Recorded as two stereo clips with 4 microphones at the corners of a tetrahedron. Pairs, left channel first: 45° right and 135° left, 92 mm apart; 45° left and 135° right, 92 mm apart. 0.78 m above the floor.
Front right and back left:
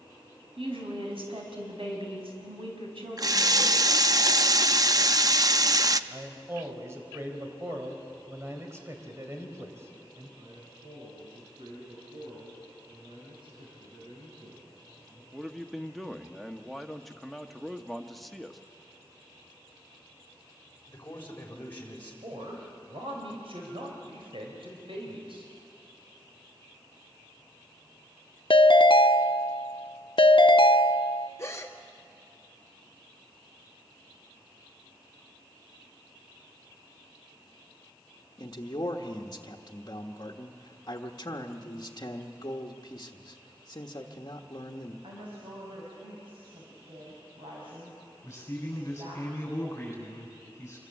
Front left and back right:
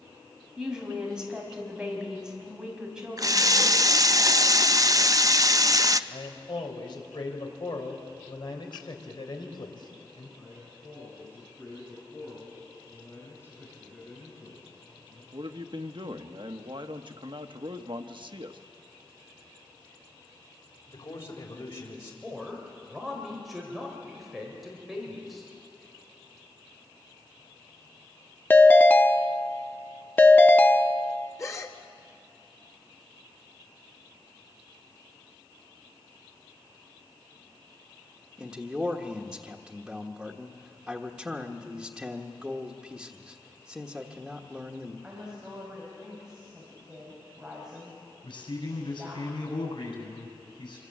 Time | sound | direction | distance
0.6 | a woman speaking | 145° left | 5 m
3.2 | a running tap | 175° left | 0.5 m
6.1 | a man speaking | 75° left | 3.5 m
10.4 | a man speaking | 110° left | 7.5 m
15.3 | a man speaking | 135° right | 1.1 m
20.9 | a man speaking | 25° left | 4 m
22.2 | a man speaking | 135° left | 4.5 m
28.5 | a ringtone | 25° right | 0.7 m
31.4 | a gasp | 5° left | 1.6 m
38.4 | a man speaking | 55° right | 1.3 m
45.0 | a woman speaking | 145° left | 6 m
48.2 | a man speaking | 20° left | 8 m